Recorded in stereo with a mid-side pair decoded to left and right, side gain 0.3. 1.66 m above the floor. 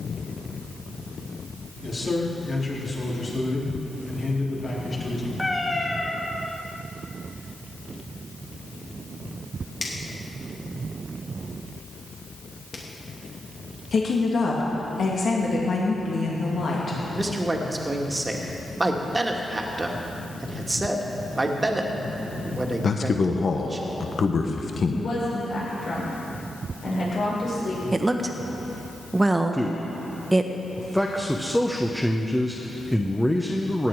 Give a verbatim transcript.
Yes, sir, answered the soldier slowly and handed the package to his man. Taking it up, I examined it minutely in the light. Mister White was going to say, my benefactor, and had said, my benefactor. Baskerville Hall, October fifteenth. He was in fact drunk, and had dropped asleep. It looked, well, Two. it... Effects of social changes in raising the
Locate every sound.
1.8 s a man speaking: 50° left, 4.5 m
5.4 s a cat meowing: 20° left, 3 m
9.8 s a finger snap: 55° left, 2.5 m
13.9 s a woman speaking: 60° left, 2 m
17.1 s a man speaking: 30° right, 1.9 m
22.8 s a man speaking: 55° left, 1.2 m
24.9 s a woman speaking: 65° left, 5 m
27.9 s a woman speaking: 25° right, 1.4 m
29.5 s a man speaking: straight ahead, 1.2 m